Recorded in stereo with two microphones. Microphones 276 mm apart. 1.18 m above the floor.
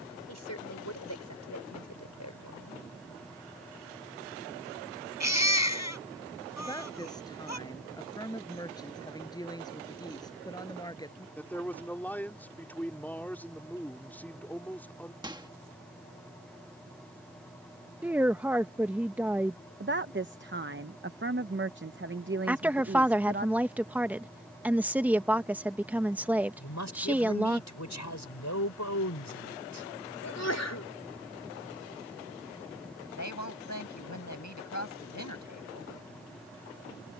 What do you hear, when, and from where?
0.3 s a woman speaking: 70° left (ahead or behind); by 2.8 s 80° left
5.2 s a baby crying: 75° left (ahead or behind)
6.6 s a woman speaking: 15° left (ahead or behind)
11.4 s a man speaking: 5° left (ahead or behind)
15.2 s a microwave: 15° right (ahead or behind)
18.0 s a woman speaking: 5° right (ahead or behind)
19.8 s a woman speaking: 45° right (ahead or behind)
22.5 s a woman speaking: 5° right (ahead or behind)
26.6 s a man speaking: 80° left
30.2 s a sneeze: 65° left (ahead or behind)
33.2 s a woman speaking: 85° left